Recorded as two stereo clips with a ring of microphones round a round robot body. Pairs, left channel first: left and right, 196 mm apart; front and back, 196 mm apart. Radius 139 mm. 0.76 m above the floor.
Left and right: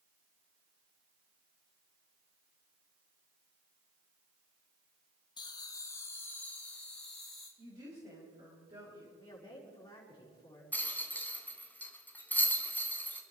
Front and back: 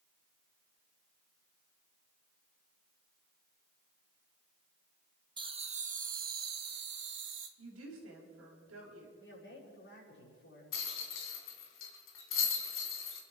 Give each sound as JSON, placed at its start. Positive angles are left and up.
{"t": 5.4, "sound": "laughter", "azimuth_deg": 140, "distance_m": 1.1}
{"t": 7.6, "sound": "a woman speaking", "azimuth_deg": -160, "distance_m": 3.5}
{"t": 9.2, "sound": "a woman speaking", "azimuth_deg": 15, "distance_m": 6.5}
{"t": 10.7, "sound": "a rattle", "azimuth_deg": 10, "distance_m": 2.0}